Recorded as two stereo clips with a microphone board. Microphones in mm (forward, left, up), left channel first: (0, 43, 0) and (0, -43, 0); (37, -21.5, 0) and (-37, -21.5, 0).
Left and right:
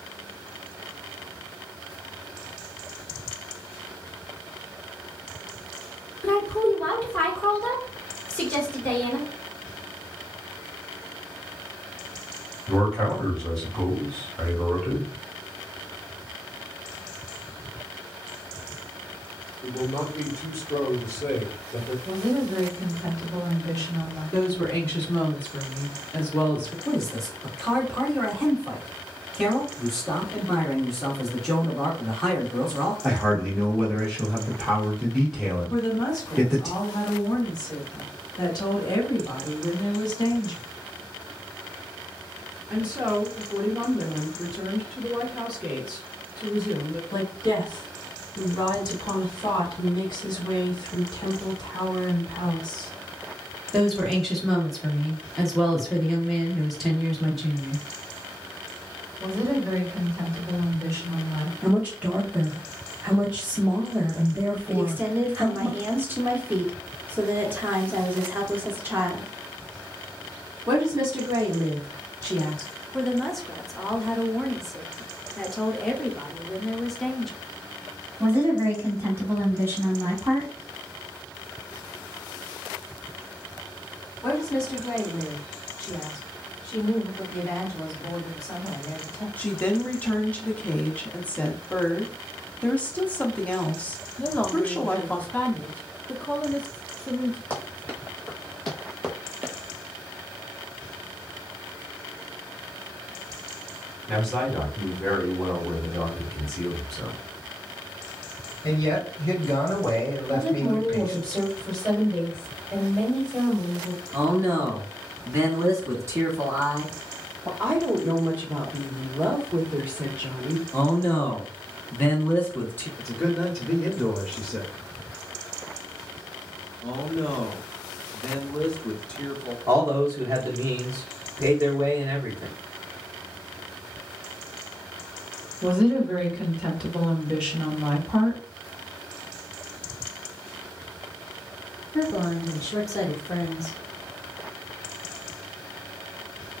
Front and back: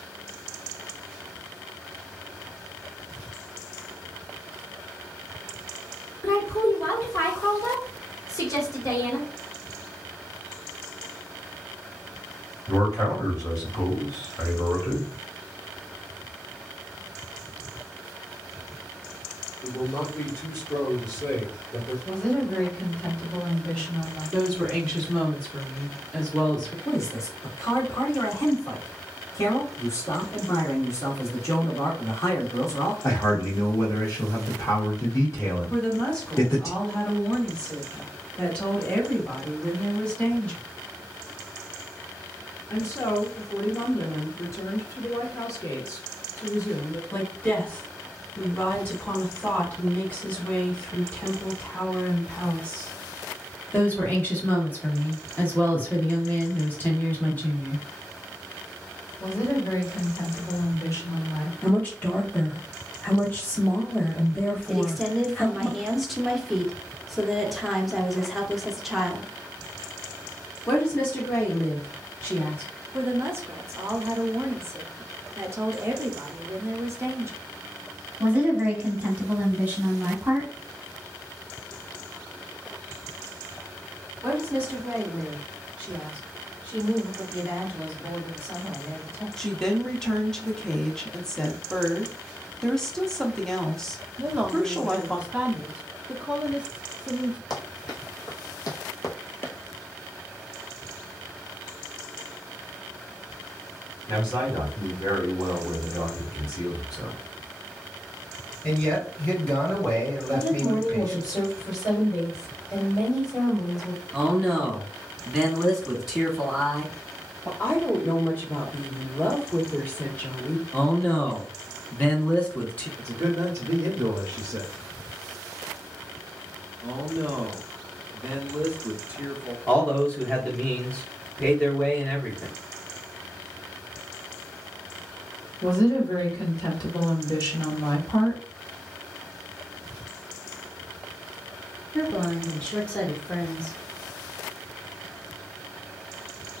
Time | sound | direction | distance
6.2 | a woman speaking | 25° left | 1.3 m
12.7 | a man speaking | 5° left | 1.7 m
19.6 | a man speaking | 50° left | 1.5 m
22.1 | a woman speaking | 70° right | 1.5 m
24.3 | a woman speaking | 70° left | 1.2 m
26.9 | a man speaking | straight ahead | 1.4 m
33.0 | a man speaking | 5° right | 0.9 m
35.7 | a woman speaking | 70° left | 1.3 m
42.7 | a woman speaking | 15° right | 0.8 m
47.1 | a woman speaking | 65° left | 1.5 m
53.7 | a woman speaking | straight ahead | 1.1 m
59.2 | a woman speaking | 40° right | 1.3 m
61.6 | a woman speaking | 35° right | 0.7 m
64.7 | a woman speaking | 95° right | 0.8 m
70.7 | a woman speaking | 45° right | 0.8 m
72.9 | a woman speaking | 175° left | 0.7 m
78.2 | a woman speaking | 130° right | 1.0 m
84.2 | a woman speaking | 125° left | 1.3 m
89.4 | a woman speaking | 70° left | 0.6 m
94.2 | a woman speaking | 130° left | 0.7 m
97.5 | running footsteps | 20° left | 1.3 m
104.1 | a man speaking | 5° left | 1.7 m
108.6 | a man speaking | 65° left | 1.9 m
110.3 | a woman speaking | straight ahead | 1.9 m
114.1 | a man speaking | 100° right | 1.4 m
117.6 | a woman speaking | 35° right | 1.4 m
120.7 | a man speaking | 50° left | 0.9 m
123.0 | a man speaking | 170° left | 0.8 m
126.8 | a man speaking | 150° left | 0.7 m
129.7 | a man speaking | 60° right | 0.8 m
135.6 | a woman speaking | 10° right | 1.2 m
141.9 | a woman speaking | 65° left | 1.0 m